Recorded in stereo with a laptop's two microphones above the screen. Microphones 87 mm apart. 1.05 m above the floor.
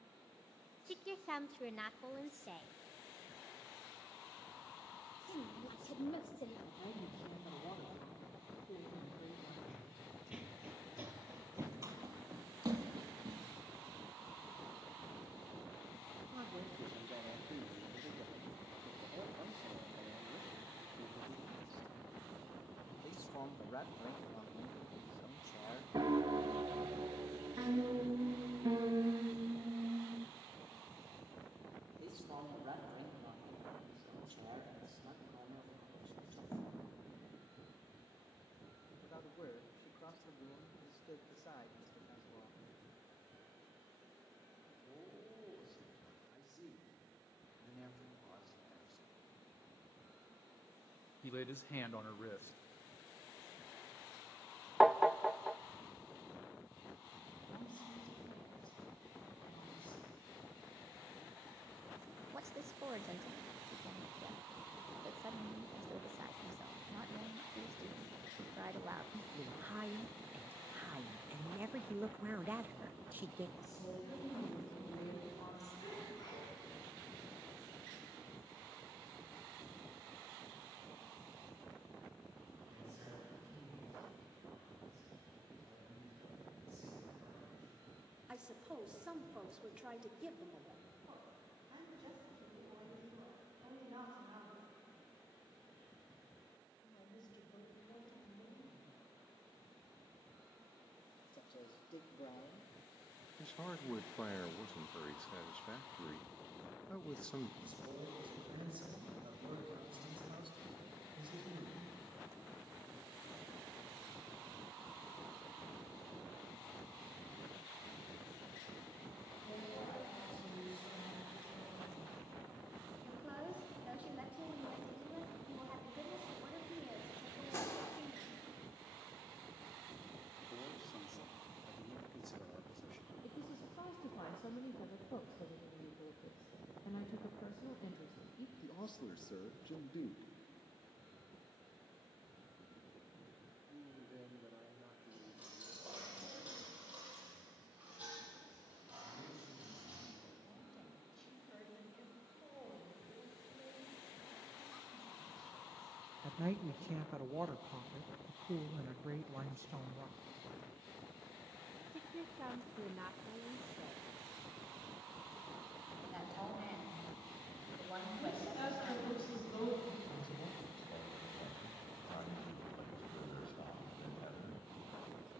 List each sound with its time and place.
0.9 s a woman speaking: 5° left (ahead or behind), 0.6 m
5.3 s a woman speaking: 80° left, 1.4 m
6.7 s a man speaking: 80° left, 2 m
9.7 s running footsteps: centre (ahead or behind), 1.7 m; by 13.5 s 55° right (ahead or behind), 2.5 m
16.3 s a man speaking: 50° right (ahead or behind), 1.7 m
23.0 s a man speaking: 40° left (ahead or behind), 0.9 m
25.9 s a piano: 50° right (ahead or behind), 0.6 m
32.0 s a man speaking: 75° right (ahead or behind), 3.5 m
36.5 s a thud: 35° left (ahead or behind), 3.5 m
39.0 s a man speaking: 45° left (ahead or behind), 1.8 m
44.8 s a man speaking: centre (ahead or behind), 2.5 m
51.2 s a man speaking: 25° left (ahead or behind), 0.6 m
54.8 s tapping: 5° right (ahead or behind), 0.5 m
57.5 s a woman speaking: 70° left (ahead or behind), 7 m
62.3 s a woman speaking: 35° right (ahead or behind), 0.5 m
69.1 s a woman speaking: 25° right (ahead or behind), 0.7 m
73.6 s a woman speaking: 45° left (ahead or behind), 9 m
75.8 s a sneeze: 55° left (ahead or behind), 9.5 m
82.7 s a man speaking: 25° right (ahead or behind), 8.5 m
88.3 s a woman speaking: 15° right (ahead or behind), 2.5 m
91.1 s a woman speaking: 55° right (ahead or behind), 7.5 m
96.8 s a woman speaking: 60° left (ahead or behind), 4 m
101.3 s a man speaking: 70° left (ahead or behind), 1.9 m
103.4 s a man speaking: 10° left (ahead or behind), 1.4 m
107.6 s a man speaking: 80° right, 6.5 m
119.4 s a woman speaking: 85° left, 8.5 m
123.0 s a woman speaking: 15° right (ahead or behind), 3 m
127.5 s a gunshot: 30° left (ahead or behind), 1.0 m
130.5 s a man speaking: 5° left (ahead or behind), 1.6 m
133.2 s a woman speaking: 65° left (ahead or behind), 1.8 m
138.6 s a man speaking: 60° left (ahead or behind), 1.1 m
143.7 s a man speaking: 25° right (ahead or behind), 2.5 m
145.1 s a dropped coin: 15° right (ahead or behind), 9 m
149.0 s a man speaking: 45° left (ahead or behind), 5 m
150.4 s a woman speaking: 5° left (ahead or behind), 4.5 m
156.2 s a man speaking: 30° right (ahead or behind), 0.6 m
161.9 s a woman speaking: 25° right (ahead or behind), 0.6 m
166.0 s a woman speaking: 10° right (ahead or behind), 5 m
168.2 s a woman speaking: 85° left, 10 m
169.9 s a man speaking: 75° left (ahead or behind), 5 m